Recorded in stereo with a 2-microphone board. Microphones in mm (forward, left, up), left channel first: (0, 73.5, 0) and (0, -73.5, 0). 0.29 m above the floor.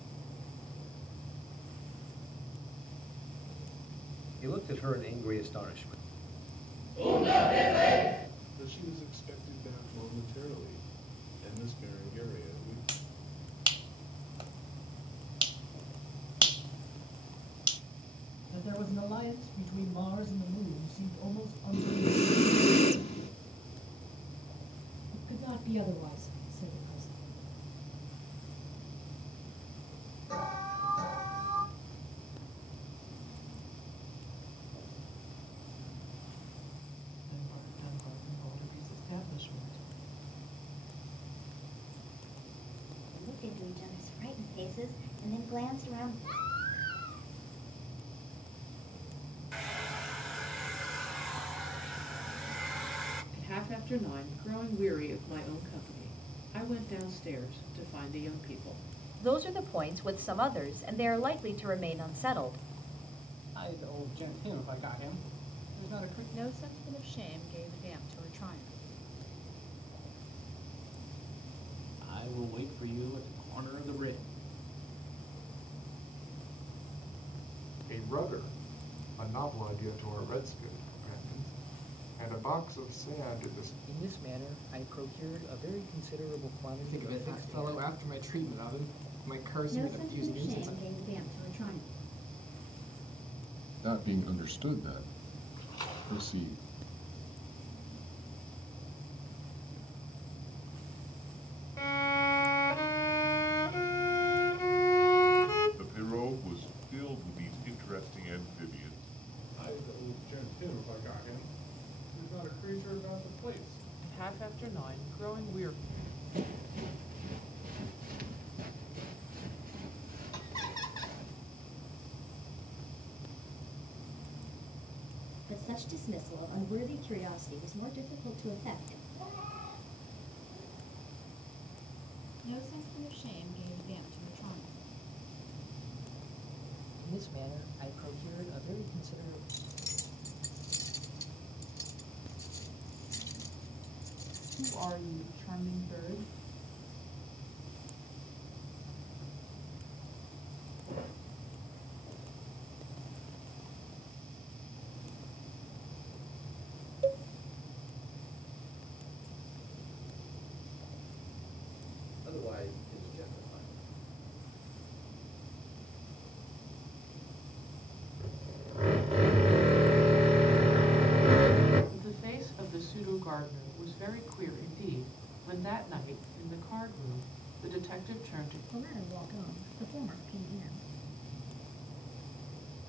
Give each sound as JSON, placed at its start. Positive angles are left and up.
{"t": 4.4, "sound": "a man speaking", "side_deg": 10, "distance_m": 1.6}
{"t": 7.0, "sound": "a shout", "side_deg": 5, "distance_m": 6.5}
{"t": 8.6, "sound": "a man speaking", "side_deg": -5, "distance_m": 5.0}
{"t": 12.9, "sound": "a finger snap", "side_deg": -35, "distance_m": 1.1}
{"t": 18.5, "sound": "a man speaking", "side_deg": 40, "distance_m": 1.7}
{"t": 21.7, "sound": "breathing", "side_deg": 50, "distance_m": 0.9}
{"t": 25.1, "sound": "a woman speaking", "side_deg": -45, "distance_m": 4.0}
{"t": 30.3, "sound": "an alarm", "side_deg": 25, "distance_m": 5.0}
{"t": 37.3, "sound": "a woman speaking", "side_deg": 30, "distance_m": 2.0}
{"t": 43.1, "sound": "a woman speaking", "side_deg": 10, "distance_m": 6.0}
{"t": 46.2, "sound": "a baby crying", "side_deg": 35, "distance_m": 3.0}
{"t": 49.5, "sound": "a hair dryer", "side_deg": -5, "distance_m": 1.7}
{"t": 53.3, "sound": "a woman speaking", "side_deg": 0, "distance_m": 5.5}
{"t": 59.2, "sound": "a woman speaking", "side_deg": -10, "distance_m": 1.0}
{"t": 63.5, "sound": "a man speaking", "side_deg": -40, "distance_m": 2.0}
{"t": 66.3, "sound": "a woman speaking", "side_deg": 0, "distance_m": 1.0}
{"t": 72.0, "sound": "a man speaking", "side_deg": -45, "distance_m": 1.6}
{"t": 77.9, "sound": "a man speaking", "side_deg": 20, "distance_m": 3.0}
{"t": 83.9, "sound": "a man speaking", "side_deg": -15, "distance_m": 0.9}
{"t": 86.8, "sound": "a man speaking", "side_deg": -25, "distance_m": 2.0}
{"t": 89.7, "sound": "a woman speaking", "side_deg": 0, "distance_m": 5.0}
{"t": 93.8, "sound": "a man speaking", "side_deg": -40, "distance_m": 1.1}
{"t": 95.6, "sound": "a splash", "side_deg": 25, "distance_m": 3.5}
{"t": 101.8, "sound": "a violin", "side_deg": 20, "distance_m": 0.8}
{"t": 105.8, "sound": "a man speaking", "side_deg": -10, "distance_m": 1.4}
{"t": 109.6, "sound": "a man speaking", "side_deg": 25, "distance_m": 5.5}
{"t": 114.0, "sound": "a woman speaking", "side_deg": 5, "distance_m": 1.1}
{"t": 115.8, "sound": "running footsteps", "side_deg": -70, "distance_m": 1.2}
{"t": 120.3, "sound": "laughter", "side_deg": 30, "distance_m": 2.5}
{"t": 125.5, "sound": "a woman speaking", "side_deg": -60, "distance_m": 2.5}
{"t": 129.1, "sound": "a cat meowing", "side_deg": -65, "distance_m": 2.5}
{"t": 132.4, "sound": "a woman speaking", "side_deg": 45, "distance_m": 2.5}
{"t": 137.0, "sound": "a man speaking", "side_deg": -25, "distance_m": 1.3}
{"t": 139.5, "sound": "keys jangling", "side_deg": 25, "distance_m": 0.8}
{"t": 144.6, "sound": "a woman speaking", "side_deg": -20, "distance_m": 1.9}
{"t": 150.9, "sound": "a thud", "side_deg": -65, "distance_m": 3.5}
{"t": 157.0, "sound": "a cowbell", "side_deg": -35, "distance_m": 0.5}
{"t": 162.2, "sound": "a man speaking", "side_deg": 0, "distance_m": 6.0}
{"t": 168.2, "sound": "a drill", "side_deg": -45, "distance_m": 3.0}
{"t": 171.9, "sound": "a woman speaking", "side_deg": -30, "distance_m": 1.8}
{"t": 178.7, "sound": "a woman speaking", "side_deg": -20, "distance_m": 2.5}